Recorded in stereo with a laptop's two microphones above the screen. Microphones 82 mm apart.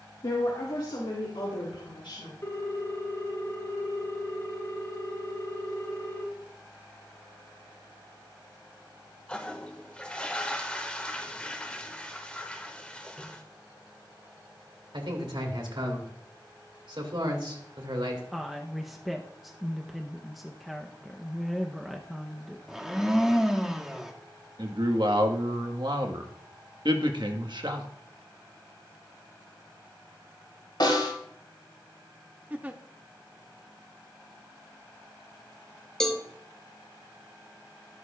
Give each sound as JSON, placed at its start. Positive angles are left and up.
{"t": 0.2, "sound": "a woman speaking", "side_deg": 65, "distance_m": 1.6}
{"t": 2.4, "sound": "a ringtone", "side_deg": 35, "distance_m": 2.5}
{"t": 9.3, "sound": "a toilet flushing", "side_deg": 15, "distance_m": 0.8}
{"t": 14.9, "sound": "a man speaking", "side_deg": -75, "distance_m": 2.5}
{"t": 18.3, "sound": "a woman speaking", "side_deg": 0, "distance_m": 0.6}
{"t": 22.7, "sound": "a blender", "side_deg": -5, "distance_m": 0.9}
{"t": 24.6, "sound": "a man speaking", "side_deg": -65, "distance_m": 1.3}
{"t": 30.8, "sound": "a snare drum", "side_deg": 65, "distance_m": 4.5}
{"t": 32.5, "sound": "a giggle", "side_deg": -20, "distance_m": 0.6}
{"t": 36.0, "sound": "a cowbell", "side_deg": 10, "distance_m": 0.8}